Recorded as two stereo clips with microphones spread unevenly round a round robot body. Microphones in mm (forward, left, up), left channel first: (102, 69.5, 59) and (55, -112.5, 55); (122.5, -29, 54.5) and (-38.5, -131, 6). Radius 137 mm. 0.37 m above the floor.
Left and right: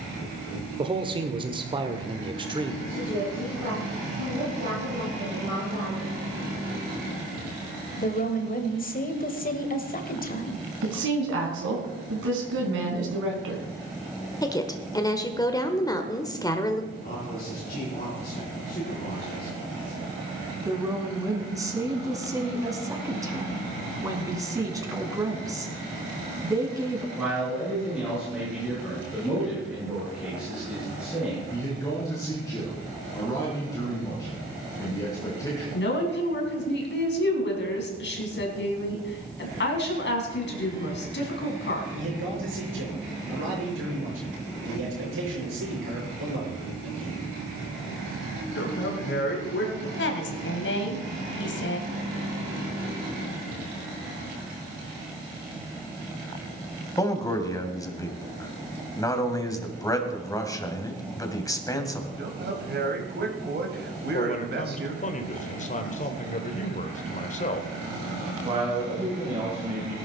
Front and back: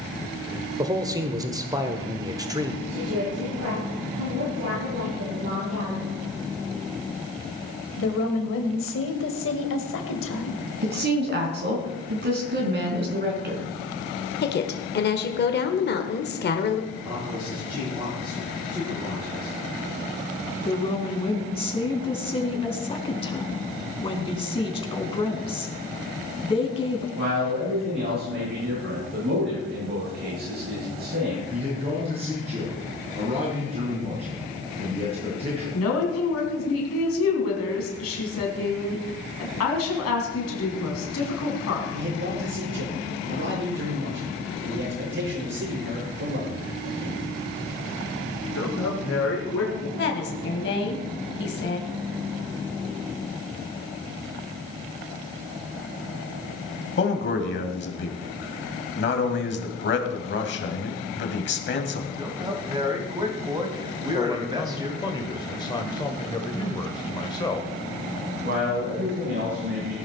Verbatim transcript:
The whole scene was inspiring in the extreme. The Roman women saved the city a second time. It seems, Axel, that this good man is the rector. Take it, and as you go down the mountain, scatter a... The Roman women saved the city a second time when besieged by Brennus. They gave... While everything else may be different, the motive in both cases is the same. We had gone to see Joe, arriving during lunchtime, with the expectation... No one can work as neatly as you, Withers, she said gaily. And I shall ask you to do the most difficult part. We had gone to see Joe, arriving during lunchtime, with the expectation of seeing her alone. You're not married, Whitney. That isn't your name, he said. Homo Gordianum is a big book. Not only is the breadth of Russia in it, but the expanse of it. You're not married, quick boy. We are in the funny business. I'm something of a humorist myself. While everything else may be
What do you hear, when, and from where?
0.8 s a man speaking: 140° right, 1.3 m
2.9 s a woman speaking: 175° right, 9 m
8.0 s a woman speaking: 45° left, 2 m
10.8 s a woman speaking: 125° right, 4 m
14.4 s a woman speaking: 10° left, 1.5 m
16.9 s a man speaking: 140° left, 6.5 m
20.6 s a woman speaking: 35° right, 4 m
27.1 s a man speaking: 170° left, 8.5 m
31.5 s a man speaking: 150° left, 5.5 m
35.7 s a woman speaking: 60° left, 4 m
41.9 s a man speaking: 130° right, 7.5 m
48.5 s a man speaking: 65° left, 5.5 m
50.0 s a woman speaking: 85° left, 2 m
57.0 s a man speaking: 5° left, 2.5 m
62.2 s a man speaking: 85° right, 3 m
64.1 s a man speaking: 110° left, 1.5 m
68.4 s a man speaking: 170° right, 3 m